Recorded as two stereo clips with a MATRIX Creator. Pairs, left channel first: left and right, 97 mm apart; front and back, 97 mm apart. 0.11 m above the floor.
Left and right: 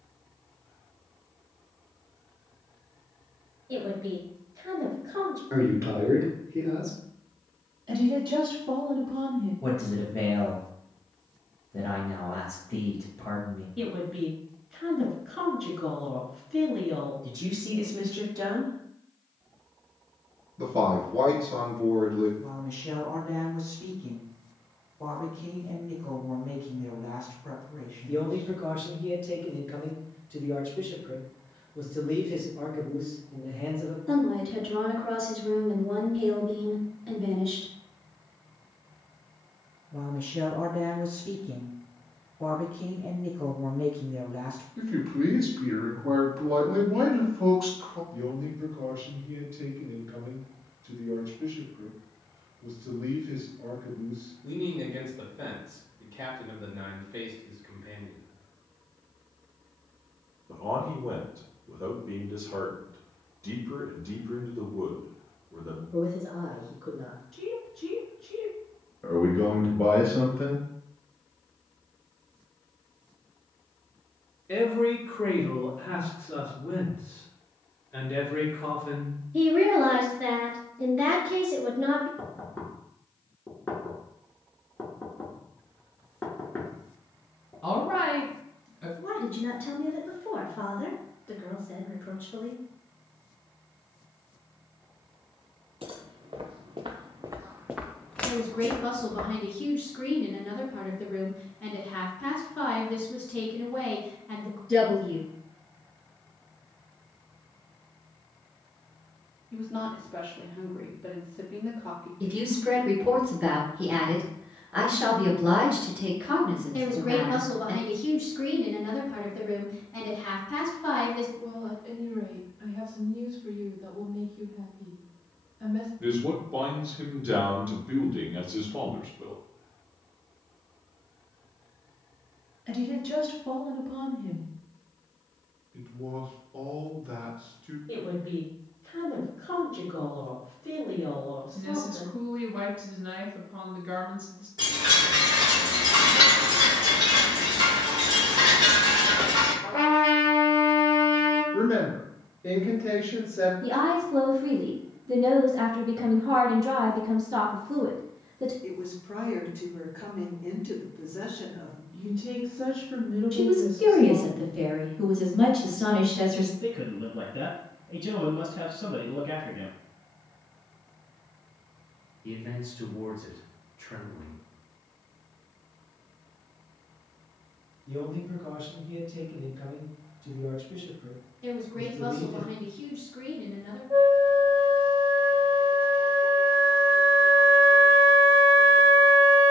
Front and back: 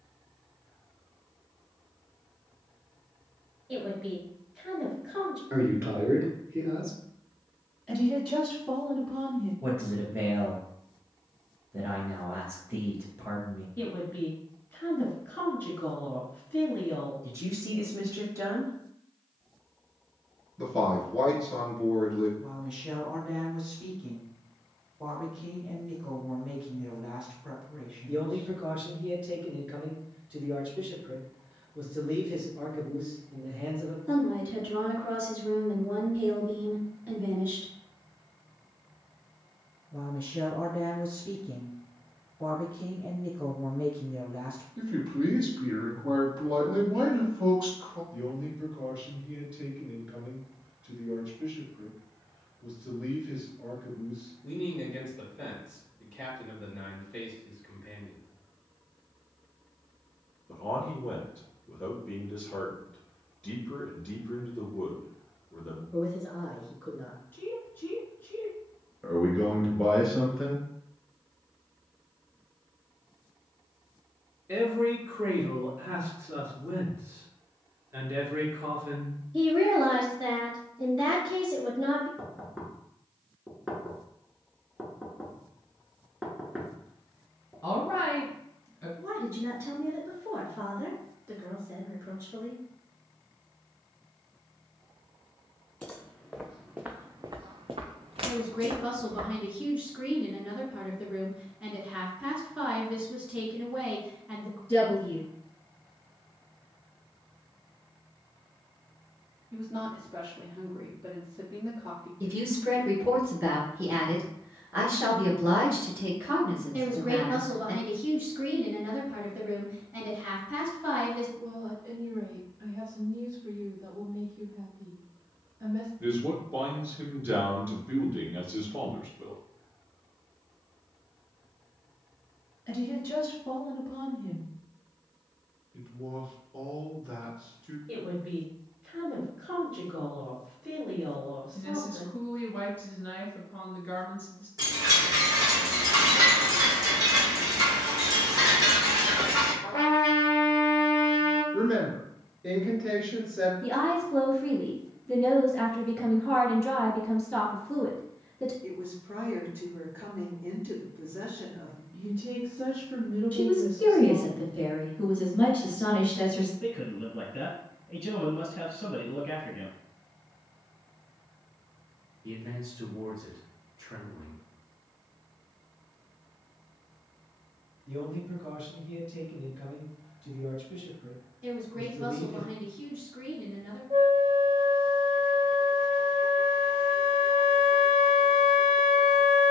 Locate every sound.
3.7 s a woman speaking: 105° right, 1.8 m
5.5 s a man speaking: 130° right, 1.6 m
7.9 s a woman speaking: 90° right, 1.5 m
9.6 s a man speaking: 130° left, 1.5 m
13.8 s a woman speaking: 5° right, 1.2 m
17.2 s a woman speaking: 135° right, 1.9 m
20.6 s a man speaking: 100° right, 1.2 m
22.4 s a woman speaking: 100° left, 1.4 m
28.1 s a man speaking: 120° left, 1.6 m
34.1 s a woman speaking: 175° left, 1.5 m
39.9 s a woman speaking: 50° left, 1.3 m
44.8 s a man speaking: straight behind, 1.6 m
48.1 s a man speaking: 115° right, 1.6 m
54.4 s a man speaking: 95° right, 1.9 m
60.5 s a man speaking: 90° right, 2.0 m
65.9 s a man speaking: 90° right, 1.3 m
67.3 s a woman speaking: 5° left, 1.2 m
69.0 s a man speaking: 95° left, 1.5 m
74.5 s a man speaking: 140° left, 1.4 m
79.3 s a woman speaking: 165° right, 1.9 m
82.2 s knocking: 100° left, 0.9 m
87.6 s a woman speaking: 35° left, 1.6 m
89.0 s a woman speaking: 145° left, 1.4 m
95.8 s footsteps: 80° right, 1.1 m; by 99.2 s 145° left, 1.3 m
98.2 s a woman speaking: 120° left, 1.1 m
104.7 s a woman speaking: 30° left, 1.4 m
109.5 s a woman speaking: 160° left, 1.7 m
112.2 s a woman speaking: 150° right, 1.4 m
116.7 s a woman speaking: 130° left, 1.9 m
121.4 s a woman speaking: 170° right, 1.8 m
126.0 s a man speaking: 140° right, 1.2 m
132.7 s a woman speaking: 30° left, 1.2 m
135.7 s a man speaking: 135° right, 1.2 m
137.9 s a woman speaking: 115° left, 1.4 m
141.6 s a woman speaking: 40° right, 1.2 m
144.6 s a chime: 130° right, 1.4 m
149.6 s a trumpet: 45° left, 0.7 m
151.5 s a woman speaking: 95° left, 1.3 m
153.6 s a woman speaking: 80° right, 1.5 m
158.6 s a woman speaking: 140° left, 1.3 m
161.9 s a woman speaking: 170° left, 1.2 m
163.3 s a woman speaking: 15° left, 1.1 m
166.6 s a man speaking: 95° right, 2.0 m
172.2 s a man speaking: 145° left, 1.6 m
177.9 s a man speaking: 120° left, 1.6 m
181.4 s a woman speaking: 140° left, 1.7 m
183.9 s a flute: 160° right, 1.0 m